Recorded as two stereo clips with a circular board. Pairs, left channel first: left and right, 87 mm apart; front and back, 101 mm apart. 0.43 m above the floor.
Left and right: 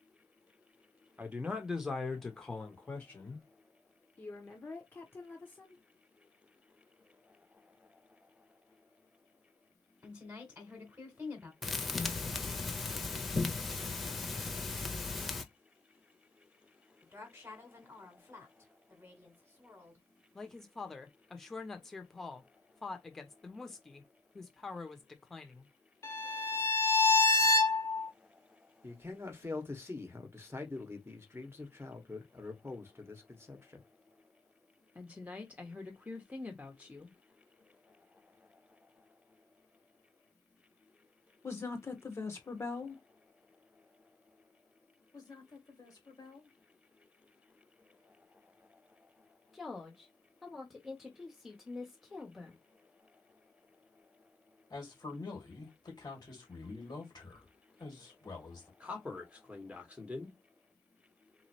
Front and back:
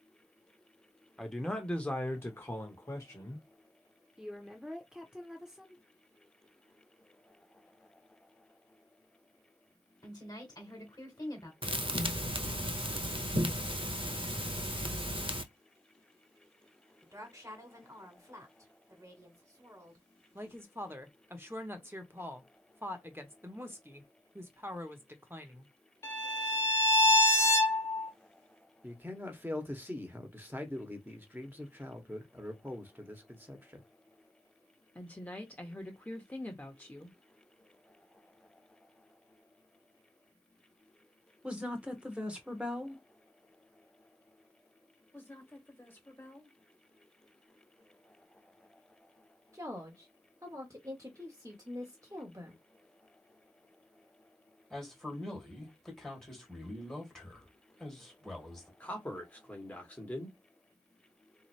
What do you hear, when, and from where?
1.2 s a man speaking: 85° right, 1.0 m; by 3.5 s 40° left, 1.3 m
4.2 s a woman speaking: 105° left, 0.7 m
10.0 s a woman speaking: 25° right, 1.7 m
11.6 s a thud: straight behind, 0.6 m
17.0 s a woman speaking: 135° right, 1.7 m
20.4 s a woman speaking: 170° left, 0.8 m
26.0 s a violin: 50° left, 1.2 m
28.8 s a man speaking: 125° right, 0.9 m
35.0 s a woman speaking: 50° right, 0.8 m
41.4 s a woman speaking: 110° left, 1.0 m
45.1 s a woman speaking: 65° left, 1.8 m
49.5 s a woman speaking: 175° right, 1.1 m
54.7 s a man speaking: 85° left, 2 m
58.8 s a man speaking: 45° right, 1.2 m